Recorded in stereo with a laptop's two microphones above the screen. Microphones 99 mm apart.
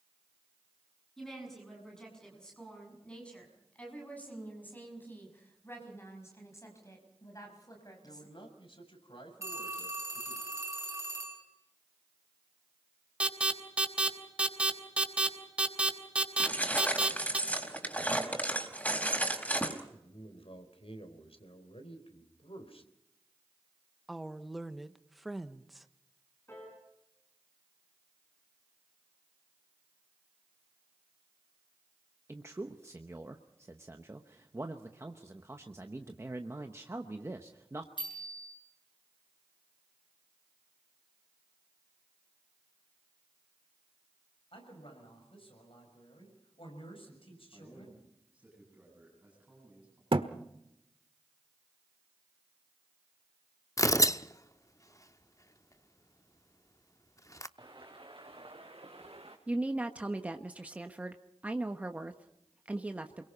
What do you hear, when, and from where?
1.2 s a woman speaking: 5° left (ahead or behind), 8 m; by 8.3 s 45° left (ahead or behind), 5 m
8.0 s a man speaking: 60° left (ahead or behind), 8 m
9.4 s a phone ringing: 30° right (ahead or behind), 6 m
13.2 s an alarm: 10° right (ahead or behind), 4 m
16.4 s keys jangling: 15° left (ahead or behind), 4.5 m
19.9 s a man speaking: 75° left (ahead or behind), 3.5 m
24.1 s a woman speaking: centre (ahead or behind), 0.9 m
26.5 s a piano: 25° left (ahead or behind), 5.5 m
32.3 s a man speaking: 25° right (ahead or behind), 1.0 m
38.0 s a bicycle bell: 55° left (ahead or behind), 9 m
44.5 s a man speaking: 65° left (ahead or behind), 6.5 m
47.5 s a man speaking: 15° right (ahead or behind), 9 m
50.1 s a thud: 65° right (ahead or behind), 1.3 m
53.8 s tearing paper: 35° left (ahead or behind), 0.6 m
57.6 s footsteps: 50° right (ahead or behind), 4 m; by 59.4 s 75° right (ahead or behind), 4 m
59.5 s a woman speaking: 15° right (ahead or behind), 1.3 m